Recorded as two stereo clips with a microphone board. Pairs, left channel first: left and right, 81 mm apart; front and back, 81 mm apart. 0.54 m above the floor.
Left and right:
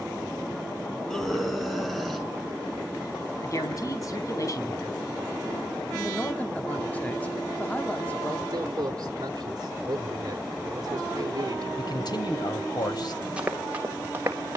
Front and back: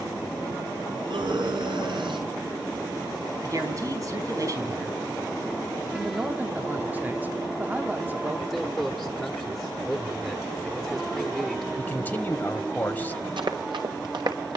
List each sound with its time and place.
1.1 s a scream: 175° left, 5.5 m; by 2.3 s straight behind, 6.5 m
3.4 s a woman speaking: 135° left, 5 m
5.9 s a man speaking: 140° left, 1.4 m
8.5 s a man speaking: 95° right, 1.6 m
11.8 s a man speaking: 65° left, 3.5 m
13.4 s running footsteps: 165° right, 4.5 m; by 14.6 s 145° right, 4 m